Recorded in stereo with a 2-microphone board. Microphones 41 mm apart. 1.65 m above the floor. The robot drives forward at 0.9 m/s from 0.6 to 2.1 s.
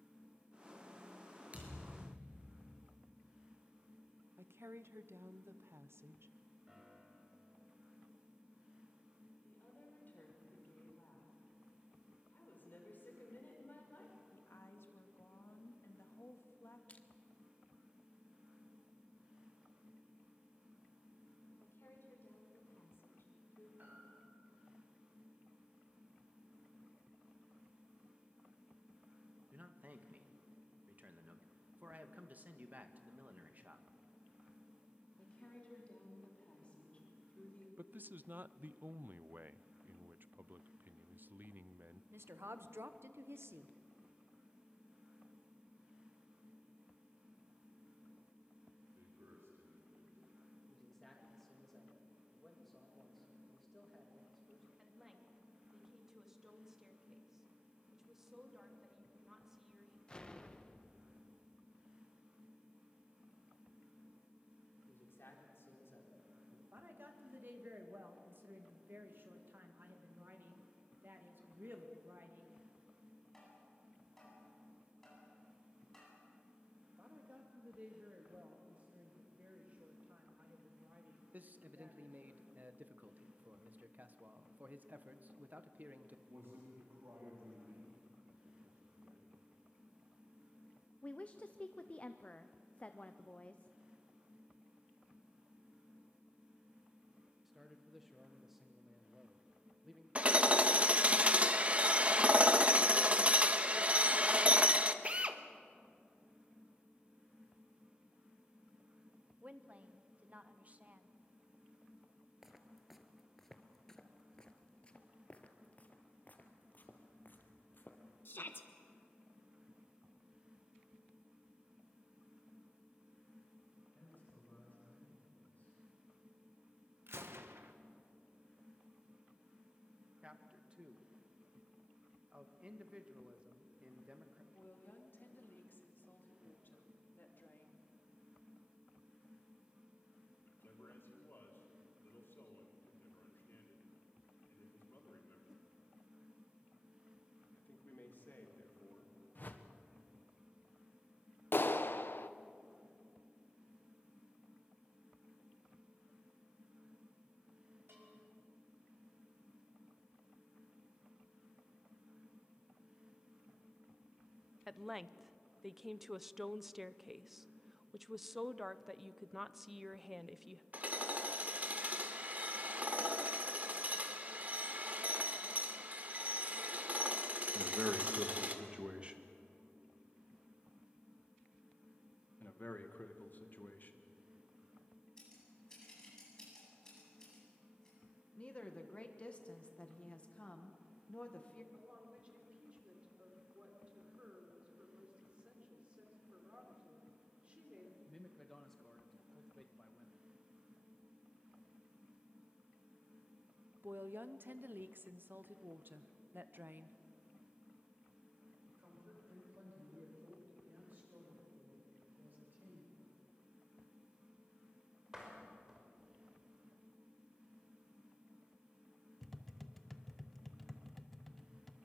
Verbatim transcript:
I carried her down the passage. The other returned with a gay laugh. I was never sick a minute in my life. The eyes were gone, and the whole flat. I carried her down the passage. Do not thank me, returned the Nook, for I have come to send you back to the millinery shop. I carried her down the passage through the... But this is not the only way in which public opinion is leading men. Mister Hobbs dropped into his seat. It was exactly as soon as I went and saw it once. We still had one first. At length, they came to a stone staircase, which was so dark that you could not see your hand. Exactly as soon as I But I got through the day very well, considering the very short time I have been riding. That is really riding. But I got through the day very well, considering the very short time I have been riding. This evidently made a difficulty for Mister Caswell, for his efforts, without appearing to... Was it the cry of relief? We wish to speak with the Emperor, said one of the boys. Started for the shore with a single man load, leaving... Gwynplaine did not understand. Shut! Chapter two of Individualism in Democracy. Will young tender leaks in salted water that drain? Clever as it was, little Selwyn could never understand it, and if his mother remembered. I think we may say, therefore, At length, they came to a stone staircase, which was so dark that you could not see your hand if you... In a very critical situation. In a very critical situation. Neither the great distance that he has come, nor the fear... Along which impeachment of what to her was her most essential sex prerogative, she made... Mimic Madonna's garden, cultivated by women. Boil young tender leeks in salted water, let drain.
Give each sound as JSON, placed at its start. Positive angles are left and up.
{"t": 1.5, "sound": "a thud", "side_deg": -35, "distance_m": 6.5}
{"t": 4.4, "sound": "a woman speaking", "side_deg": -80, "distance_m": 0.9}
{"t": 6.7, "sound": "a piano", "side_deg": -20, "distance_m": 4.5}
{"t": 9.4, "sound": "a woman speaking", "side_deg": 50, "distance_m": 6.0}
{"t": 14.3, "sound": "a woman speaking", "side_deg": 80, "distance_m": 2.5}
{"t": 16.9, "sound": "crushing", "side_deg": 40, "distance_m": 1.4}
{"t": 21.6, "sound": "a woman speaking", "side_deg": 70, "distance_m": 5.5}
{"t": 23.8, "sound": "a piano", "side_deg": -45, "distance_m": 5.5}
{"t": 29.5, "sound": "a man speaking", "side_deg": -40, "distance_m": 1.9}
{"t": 35.2, "sound": "a woman speaking", "side_deg": 30, "distance_m": 4.0}
{"t": 37.8, "sound": "a man speaking", "side_deg": -50, "distance_m": 0.5}
{"t": 42.1, "sound": "a woman speaking", "side_deg": -80, "distance_m": 1.2}
{"t": 49.0, "sound": "a man speaking", "side_deg": -75, "distance_m": 4.0}
{"t": 50.7, "sound": "a man speaking", "side_deg": 5, "distance_m": 2.5}
{"t": 54.8, "sound": "a woman speaking", "side_deg": -10, "distance_m": 3.0}
{"t": 60.1, "sound": "an explosion", "side_deg": 25, "distance_m": 1.4}
{"t": 64.9, "sound": "a man speaking", "side_deg": 70, "distance_m": 4.5}
{"t": 66.7, "sound": "a woman speaking", "side_deg": -55, "distance_m": 2.5}
{"t": 73.3, "sound": "tapping", "side_deg": 10, "distance_m": 9.0}
{"t": 77.0, "sound": "a woman speaking", "side_deg": -35, "distance_m": 2.0}
{"t": 81.3, "sound": "a man speaking", "side_deg": -45, "distance_m": 1.4}
{"t": 86.3, "sound": "a man speaking", "side_deg": -70, "distance_m": 3.5}
{"t": 91.0, "sound": "a woman speaking", "side_deg": 35, "distance_m": 0.7}
{"t": 97.5, "sound": "a man speaking", "side_deg": -5, "distance_m": 1.2}
{"t": 100.2, "sound": "hammering", "side_deg": -30, "distance_m": 1.1}
{"t": 105.0, "sound": "a drill", "side_deg": -30, "distance_m": 1.3}
{"t": 109.4, "sound": "a woman speaking", "side_deg": -35, "distance_m": 1.3}
{"t": 112.4, "sound": "footsteps", "side_deg": -10, "distance_m": 1.7}
{"t": 118.2, "sound": "a shout", "side_deg": 60, "distance_m": 1.2}
{"t": 123.9, "sound": "a man speaking", "side_deg": 45, "distance_m": 8.0}
{"t": 127.1, "sound": "a gunshot", "side_deg": -75, "distance_m": 1.5}
{"t": 130.2, "sound": "a man speaking", "side_deg": -25, "distance_m": 1.6}
{"t": 134.5, "sound": "a woman speaking", "side_deg": 55, "distance_m": 2.5}
{"t": 140.4, "sound": "a man speaking", "side_deg": 60, "distance_m": 4.5}
{"t": 145.5, "sound": "a whoosh", "side_deg": -10, "distance_m": 2.0}
{"t": 147.6, "sound": "a man speaking", "side_deg": 50, "distance_m": 3.0}
{"t": 149.3, "sound": "a whoosh", "side_deg": 45, "distance_m": 1.2}
{"t": 151.5, "sound": "a clap", "side_deg": 60, "distance_m": 0.8}
{"t": 157.9, "sound": "a bell", "side_deg": -70, "distance_m": 5.5}
{"t": 164.7, "sound": "a woman speaking", "side_deg": -5, "distance_m": 0.7}
{"t": 170.7, "sound": "hammering", "side_deg": -40, "distance_m": 1.7}
{"t": 177.6, "sound": "a man speaking", "side_deg": -30, "distance_m": 2.0}
{"t": 182.4, "sound": "a man speaking", "side_deg": 45, "distance_m": 1.9}
{"t": 185.2, "sound": "scissors", "side_deg": 15, "distance_m": 9.0}
{"t": 188.3, "sound": "a woman speaking", "side_deg": 30, "distance_m": 1.7}
{"t": 191.7, "sound": "a woman speaking", "side_deg": -30, "distance_m": 4.5}
{"t": 198.1, "sound": "a man speaking", "side_deg": 10, "distance_m": 1.1}
{"t": 203.8, "sound": "a woman speaking", "side_deg": -50, "distance_m": 0.8}
{"t": 208.7, "sound": "a woman speaking", "side_deg": -50, "distance_m": 8.5}
{"t": 215.1, "sound": "a door slam", "side_deg": -15, "distance_m": 5.5}
{"t": 219.2, "sound": "tapping", "side_deg": 5, "distance_m": 1.2}